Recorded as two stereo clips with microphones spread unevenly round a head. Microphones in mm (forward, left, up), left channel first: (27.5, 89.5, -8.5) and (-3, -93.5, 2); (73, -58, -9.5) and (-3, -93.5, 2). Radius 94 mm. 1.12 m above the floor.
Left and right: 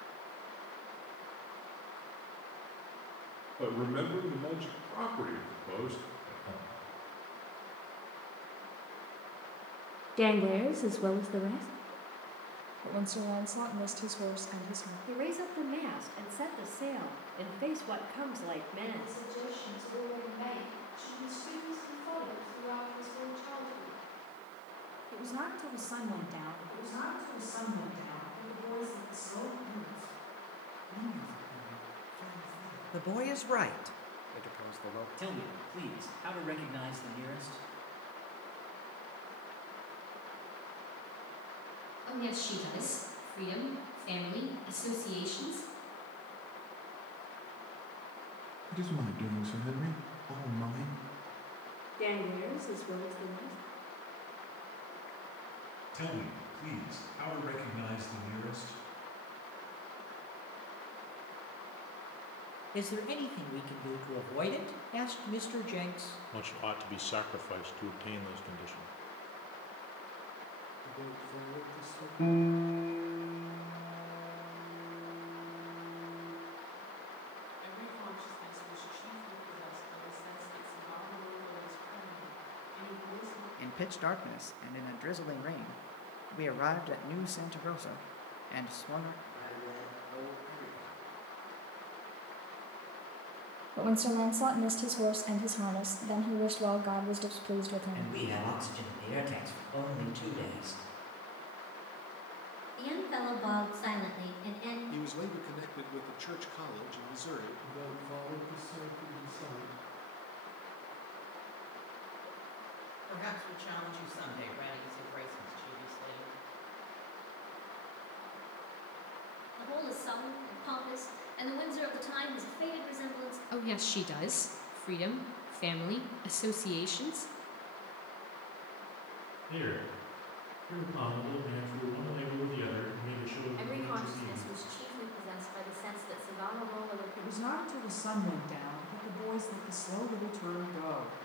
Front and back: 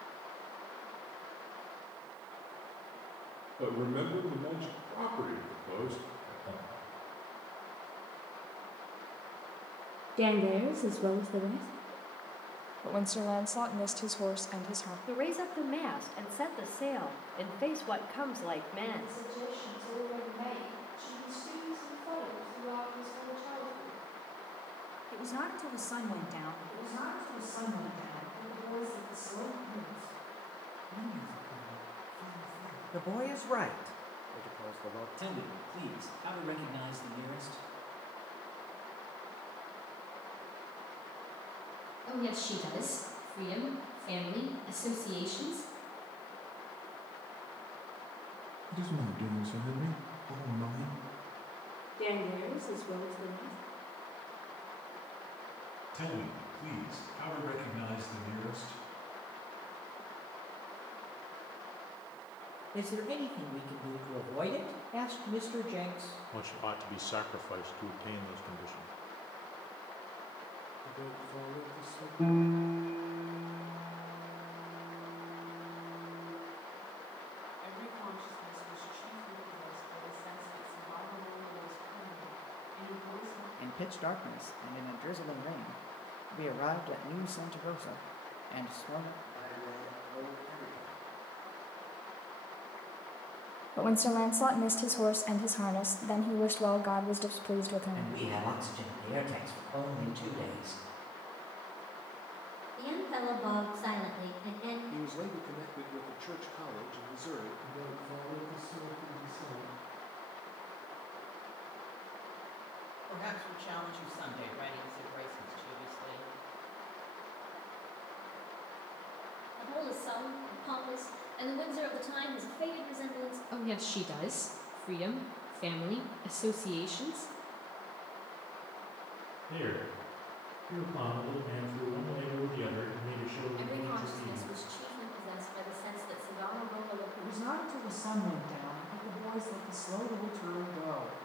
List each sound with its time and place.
3.6 s a man speaking: 165° left, 2.5 m
6.2 s laughter: 50° left, 3.5 m
10.2 s a woman speaking: 170° left, 0.8 m
12.8 s a woman speaking: 60° right, 1.1 m
15.1 s a woman speaking: 50° right, 1.5 m
18.9 s a woman speaking: 115° left, 5 m
25.1 s a woman speaking: 30° right, 2 m
26.7 s a woman speaking: 70° left, 5 m
29.6 s a man speaking: 65° left, 5 m
32.9 s a man speaking: 80° left, 0.7 m
35.2 s a man speaking: straight behind, 2.5 m
42.1 s a woman speaking: 90° left, 7 m
48.7 s a man speaking: 175° left, 1.3 m
52.0 s a woman speaking: 40° left, 3 m
55.9 s a man speaking: 45° left, 4 m
62.7 s a man speaking: 125° left, 1.5 m
66.3 s a man speaking: 40° left, 1.0 m
70.8 s a woman speaking: 40° left, 3 m
72.2 s a piano: 120° left, 4.5 m
77.6 s a woman speaking: 65° left, 6 m
83.6 s a man speaking: 45° left, 0.7 m
89.2 s a man speaking: 75° left, 5.5 m
93.8 s a woman speaking: 40° right, 0.9 m
97.9 s a man speaking: 125° left, 5 m
102.8 s a woman speaking: 125° left, 3 m
104.9 s a man speaking: 110° left, 1.1 m
107.6 s a woman speaking: 160° left, 3 m
113.1 s a woman speaking: 55° left, 4.5 m
119.6 s a woman speaking: 70° left, 3 m
123.5 s a woman speaking: 110° left, 1.0 m
129.5 s a man speaking: 90° left, 4.5 m
133.6 s a woman speaking: straight behind, 3 m
137.2 s a woman speaking: 135° left, 1.3 m